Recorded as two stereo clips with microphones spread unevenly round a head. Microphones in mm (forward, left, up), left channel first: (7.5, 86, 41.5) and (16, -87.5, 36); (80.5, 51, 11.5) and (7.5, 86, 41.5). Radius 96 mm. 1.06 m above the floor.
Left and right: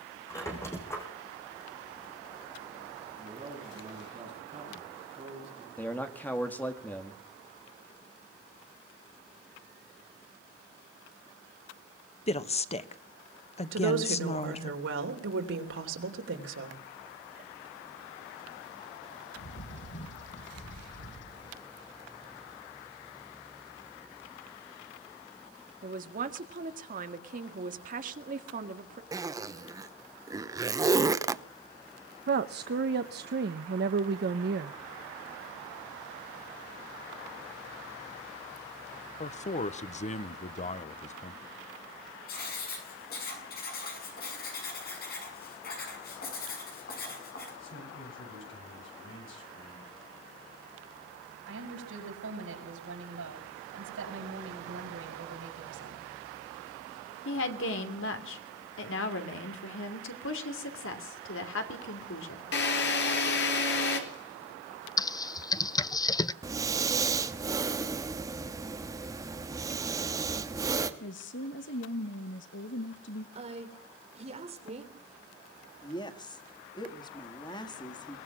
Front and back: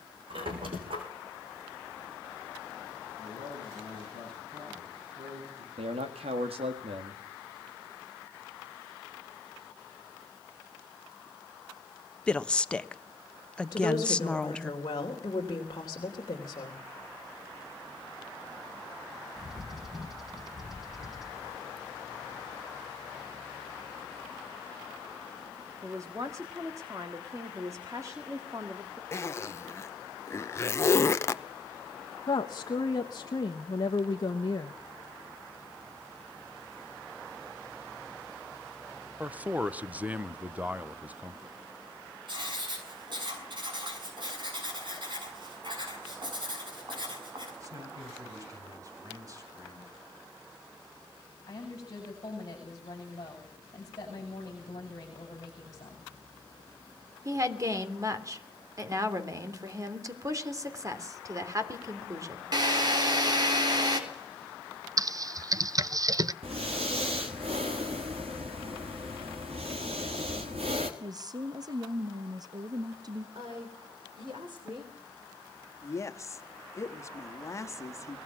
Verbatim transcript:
They are not cowards like men. Fiddlestick. Again snarled her. Well, it would be impossible to think so. There was once upon a time a king who was passionately fond of a... Well, scurry upstream whenever we go near. Arthoris examined the dial of his compass. I understood the fulminate was running low, and spent my morning wondering over Making. He had gained much. It now remained for him to push his success to the happy conclusion. As soon as a young man is old enough to be... Uh, he asked me. Yes, it was molasses he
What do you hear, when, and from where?
0.3 s a squeak: 170° left, 4 m
3.2 s a man speaking: 150° right, 10 m
5.8 s a man speaking: 175° left, 1.9 m
12.3 s a woman speaking: 40° left, 1.3 m
13.7 s a woman speaking: 85° right, 3.5 m
19.4 s a bird: 70° left, 3 m
25.8 s a man speaking: 135° right, 1.8 m
29.1 s a zipper: 25° right, 0.9 m
32.3 s a woman speaking: 65° right, 0.9 m
39.2 s a man speaking: 65° left, 0.9 m
42.3 s writing: 135° left, 7 m
47.6 s a man speaking: 110° left, 8 m
51.5 s a woman speaking: 85° right, 6.5 m
57.2 s a woman speaking: 105° left, 3 m
62.5 s a drill: 120° left, 3.5 m
65.0 s typing on a keyboard: 130° left, 0.6 m
66.4 s breathing: 160° right, 1.4 m
71.0 s a woman speaking: 110° left, 1.3 m
73.3 s a woman speaking: 145° right, 4 m
75.8 s a woman speaking: 25° left, 1.8 m